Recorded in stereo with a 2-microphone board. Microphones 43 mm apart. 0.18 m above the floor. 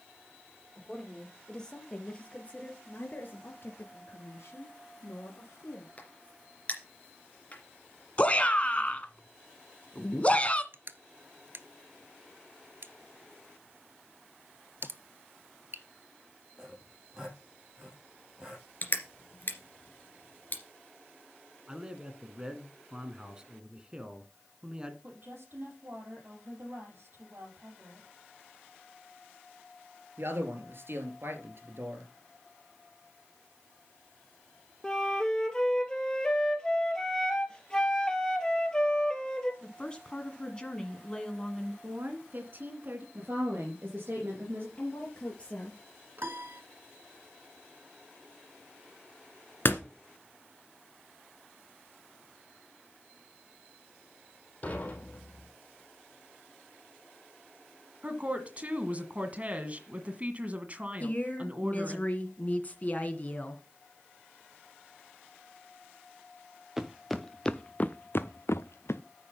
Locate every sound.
0.8 s a woman speaking: 10° left (ahead or behind), 4.5 m; by 5.9 s 70° left (ahead or behind), 4 m
6.0 s a crack: 35° left (ahead or behind), 3 m
8.2 s a shout: 30° left (ahead or behind), 1.6 m
10.7 s crushing: 60° right (ahead or behind), 0.8 m
16.6 s sawing: 20° right (ahead or behind), 3 m
18.8 s crushing: 50° left (ahead or behind), 2 m
21.7 s a man speaking: 20° right (ahead or behind), 1.6 m
25.0 s a woman speaking: 50° right (ahead or behind), 5.5 m
30.2 s a man speaking: 55° right (ahead or behind), 2.5 m
34.8 s a flute: 15° left (ahead or behind), 1.4 m
39.6 s a woman speaking: 20° left (ahead or behind), 1.2 m
41.8 s a woman speaking: 45° right (ahead or behind), 2.5 m
43.1 s a woman speaking: 45° right (ahead or behind), 3.5 m
44.8 s a woman speaking: 25° left (ahead or behind), 3.5 m
46.2 s a piano: 55° right (ahead or behind), 0.8 m
49.6 s a door slam: 55° left (ahead or behind), 1.6 m
54.6 s dishes clattering: 40° left (ahead or behind), 4 m
58.0 s a woman speaking: 30° right (ahead or behind), 1.5 m
61.0 s a woman speaking: 35° left (ahead or behind), 2.0 m
66.8 s footsteps: 5° right (ahead or behind), 1.6 m; by 69.0 s 70° left (ahead or behind), 1.2 m